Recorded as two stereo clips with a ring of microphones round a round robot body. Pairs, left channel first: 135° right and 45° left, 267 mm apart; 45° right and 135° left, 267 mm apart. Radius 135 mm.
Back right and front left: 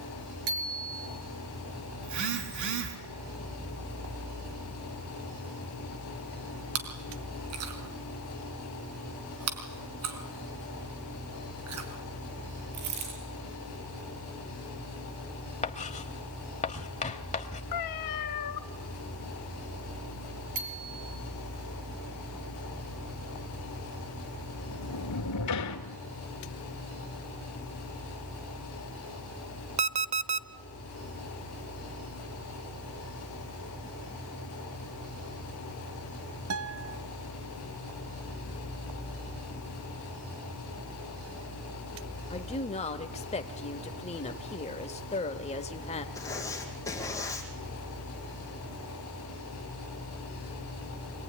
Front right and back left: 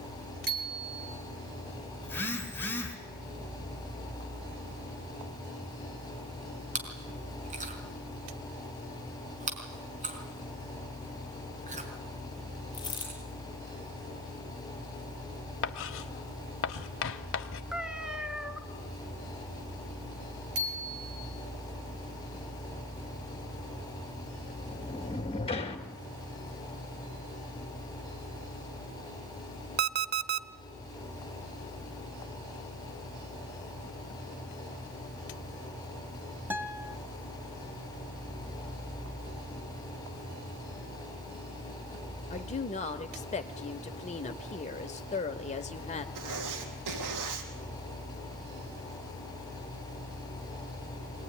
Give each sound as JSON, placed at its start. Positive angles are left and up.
{"t": 0.5, "sound": "a bicycle bell", "azimuth_deg": 80, "distance_m": 4.5}
{"t": 2.0, "sound": "a phone buzzing", "azimuth_deg": 35, "distance_m": 4.5}
{"t": 6.8, "sound": "chewing", "azimuth_deg": 75, "distance_m": 4.5}
{"t": 12.7, "sound": "a dropped coin", "azimuth_deg": 30, "distance_m": 9.5}
{"t": 15.6, "sound": "writing", "azimuth_deg": -75, "distance_m": 1.3}
{"t": 17.7, "sound": "a cat meowing", "azimuth_deg": -140, "distance_m": 1.7}
{"t": 20.6, "sound": "a bicycle bell", "azimuth_deg": 105, "distance_m": 7.0}
{"t": 24.4, "sound": "a sliding door", "azimuth_deg": -115, "distance_m": 2.0}
{"t": 29.8, "sound": "an alarm clock", "azimuth_deg": 100, "distance_m": 0.6}
{"t": 36.5, "sound": "a guitar", "azimuth_deg": 55, "distance_m": 2.0}
{"t": 42.3, "sound": "a woman speaking", "azimuth_deg": -90, "distance_m": 1.5}
{"t": 46.1, "sound": "writing", "azimuth_deg": 145, "distance_m": 3.5}